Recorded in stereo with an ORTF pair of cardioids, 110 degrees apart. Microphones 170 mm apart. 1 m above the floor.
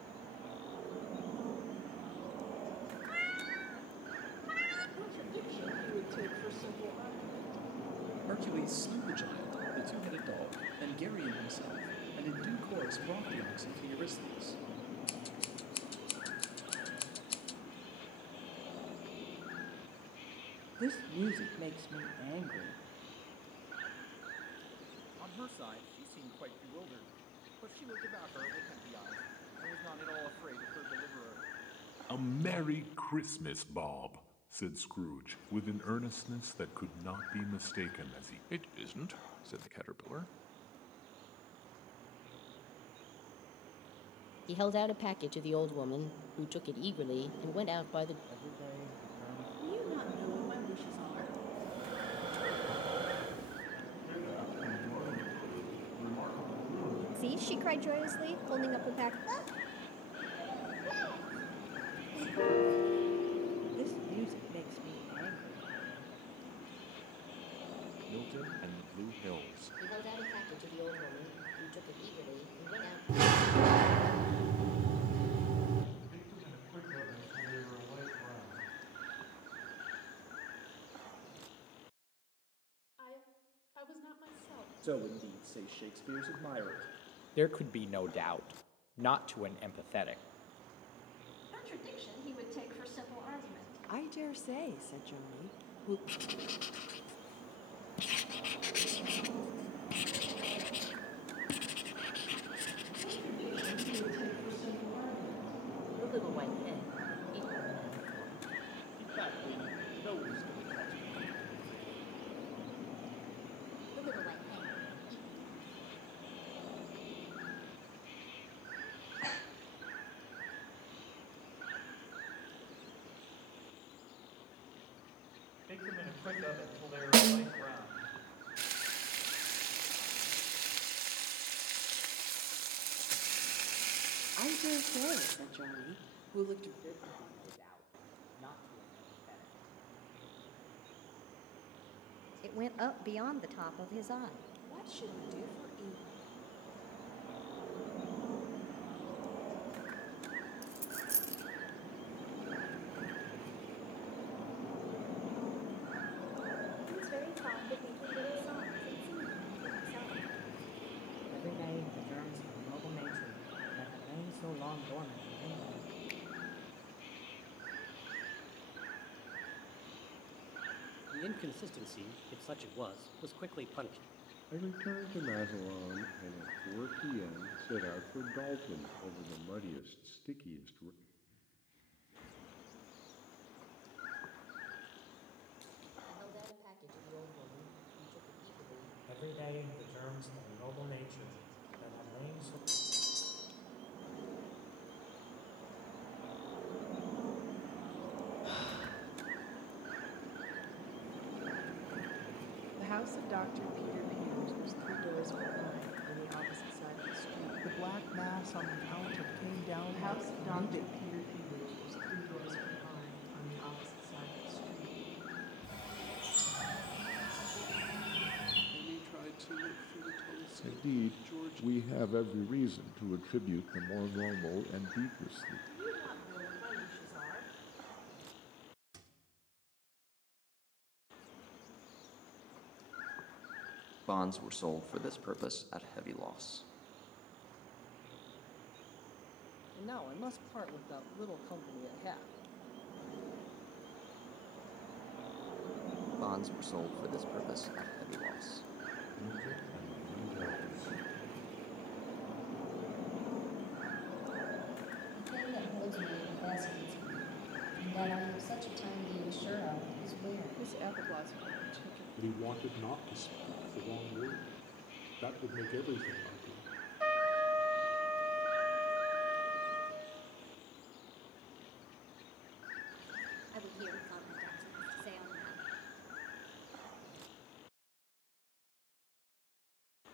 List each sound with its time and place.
3.1 s a cat meowing: 5° right, 0.8 m
5.0 s a woman speaking: 25° right, 3.5 m
8.3 s a man speaking: 60° right, 2.0 m
15.1 s scissors: 35° left, 0.5 m
20.8 s a woman speaking: 30° right, 1.3 m
25.2 s a man speaking: 10° right, 1.3 m
32.1 s a man speaking: 15° left, 1.0 m
38.5 s a man speaking: 5° left, 0.6 m
44.5 s a woman speaking: 40° left, 0.7 m
48.3 s a man speaking: 20° right, 1.2 m
49.6 s a woman speaking: 40° right, 2 m
51.5 s breathing: 30° right, 3.5 m
53.8 s a man speaking: 45° left, 8 m
57.1 s a woman speaking: 40° right, 0.9 m
59.3 s a child speaking: 10° left, 3 m
62.4 s a piano: 45° left, 1.8 m
63.8 s a woman speaking: 40° right, 1.8 m
68.1 s a man speaking: 55° right, 1.0 m
69.8 s a woman speaking: 55° left, 3 m
73.1 s a door slam: 55° right, 2 m
76.1 s a man speaking: 10° left, 5 m
83.0 s a woman speaking: 30° left, 3.5 m
84.8 s a man speaking: 30° right, 1.5 m
87.4 s a man speaking: 45° left, 0.8 m
91.5 s a woman speaking: 5° left, 6 m
93.9 s a woman speaking: 45° left, 0.8 m
96.1 s writing: 55° left, 0.6 m
103.0 s a woman speaking: 45° left, 9.5 m
106.0 s a woman speaking: 10° right, 3.5 m
109.0 s a man speaking: 30° left, 3 m
114.0 s a woman speaking: 70° left, 2 m
119.0 s breathing: 15° left, 1.3 m
125.7 s a man speaking: 10° right, 5.5 m
127.1 s a snare drum: 60° right, 0.7 m
128.6 s frying: 60° right, 0.7 m
134.4 s a woman speaking: 60° right, 1.8 m
136.8 s a man speaking: 15° left, 2 m
142.4 s a woman speaking: 60° right, 1.0 m
144.6 s a woman speaking: 5° right, 3.5 m
150.6 s a dropped coin: 15° right, 1.4 m
156.9 s a woman speaking: 10° right, 4 m
161.3 s a man speaking: 15° left, 1.4 m
166.1 s a finger snap: 60° left, 1.8 m
171.1 s a man speaking: 5° left, 1.1 m
174.5 s a man speaking: 10° left, 1.2 m
181.0 s a crack: 45° left, 10 m
186.1 s a woman speaking: 20° right, 3.5 m
189.1 s a man speaking: 30° left, 4.5 m
192.7 s a bell: straight ahead, 5.5 m
198.4 s breathing: 35° left, 5 m
202.8 s a woman speaking: 60° right, 1.4 m
207.6 s a woman speaking: 25° left, 1.2 m
209.9 s a woman speaking: straight ahead, 6.5 m
215.6 s a bird: 30° left, 7 m
218.7 s a woman speaking: straight ahead, 1.7 m
220.6 s a man speaking: 30° left, 0.5 m
225.7 s a woman speaking: 5° right, 4.5 m
228.9 s a squeak: 25° right, 2 m
234.1 s a man speaking: 5° left, 1.5 m
239.8 s a man speaking: 25° left, 1.0 m
246.2 s a man speaking: 25° right, 0.7 m
249.2 s a man speaking: 15° left, 6.5 m
255.2 s a woman speaking: 25° left, 6 m
260.6 s a woman speaking: 35° right, 1.4 m
262.2 s a man speaking: 40° left, 2 m
267.0 s a trumpet: 5° right, 2.5 m
273.5 s a woman speaking: 50° right, 2.5 m